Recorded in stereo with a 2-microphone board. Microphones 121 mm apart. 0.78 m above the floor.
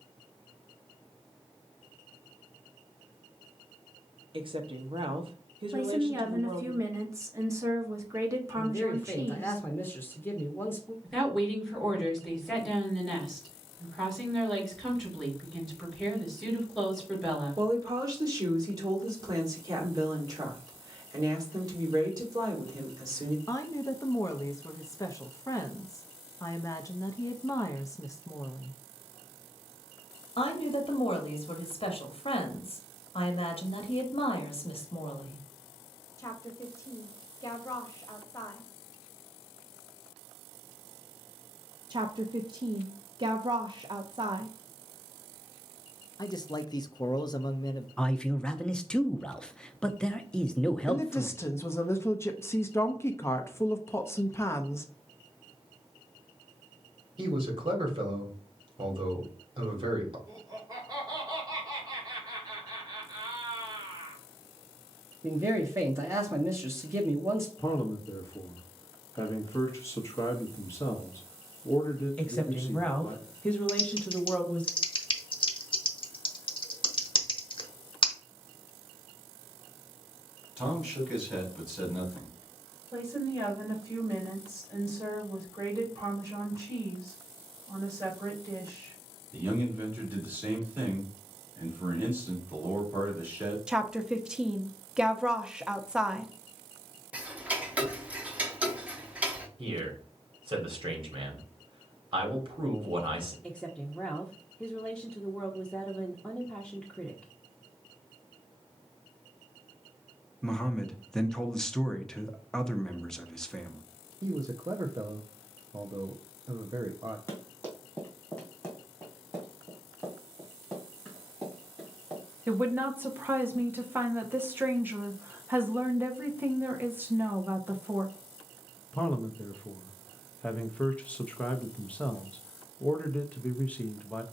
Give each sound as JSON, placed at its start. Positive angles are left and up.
{"t": 4.3, "sound": "a woman speaking", "side_deg": -50, "distance_m": 1.0}
{"t": 5.7, "sound": "a woman speaking", "side_deg": -25, "distance_m": 1.4}
{"t": 8.6, "sound": "a man speaking", "side_deg": 20, "distance_m": 0.8}
{"t": 11.0, "sound": "a woman speaking", "side_deg": 0, "distance_m": 3.5}
{"t": 17.6, "sound": "a woman speaking", "side_deg": -35, "distance_m": 2.0}
{"t": 23.5, "sound": "a woman speaking", "side_deg": 30, "distance_m": 0.5}
{"t": 30.4, "sound": "a woman speaking", "side_deg": 55, "distance_m": 1.2}
{"t": 36.2, "sound": "a woman speaking", "side_deg": 30, "distance_m": 1.2}
{"t": 41.9, "sound": "a woman speaking", "side_deg": -40, "distance_m": 0.6}
{"t": 46.2, "sound": "a man speaking", "side_deg": 35, "distance_m": 0.5}
{"t": 48.0, "sound": "a man speaking", "side_deg": 5, "distance_m": 0.7}
{"t": 50.9, "sound": "a woman speaking", "side_deg": 25, "distance_m": 0.7}
{"t": 57.2, "sound": "a man speaking", "side_deg": -45, "distance_m": 1.9}
{"t": 60.3, "sound": "laughter", "side_deg": -35, "distance_m": 2.5}
{"t": 65.2, "sound": "a man speaking", "side_deg": -25, "distance_m": 0.8}
{"t": 67.6, "sound": "a man speaking", "side_deg": 25, "distance_m": 0.9}
{"t": 72.2, "sound": "a woman speaking", "side_deg": 10, "distance_m": 1.1}
{"t": 73.7, "sound": "typing on a keyboard", "side_deg": 45, "distance_m": 0.9}
{"t": 80.6, "sound": "a man speaking", "side_deg": -5, "distance_m": 3.0}
{"t": 82.9, "sound": "a woman speaking", "side_deg": -30, "distance_m": 3.0}
{"t": 89.3, "sound": "a man speaking", "side_deg": -20, "distance_m": 2.5}
{"t": 93.7, "sound": "a woman speaking", "side_deg": -5, "distance_m": 0.7}
{"t": 97.1, "sound": "ticking", "side_deg": -10, "distance_m": 0.8}
{"t": 99.6, "sound": "a man speaking", "side_deg": -45, "distance_m": 2.0}
{"t": 103.4, "sound": "a woman speaking", "side_deg": 5, "distance_m": 0.8}
{"t": 110.4, "sound": "a man speaking", "side_deg": 5, "distance_m": 0.7}
{"t": 114.2, "sound": "a man speaking", "side_deg": -35, "distance_m": 0.5}
{"t": 117.3, "sound": "running footsteps", "side_deg": 20, "distance_m": 1.7}
{"t": 122.5, "sound": "a woman speaking", "side_deg": -20, "distance_m": 0.8}
{"t": 128.9, "sound": "a man speaking", "side_deg": 10, "distance_m": 0.6}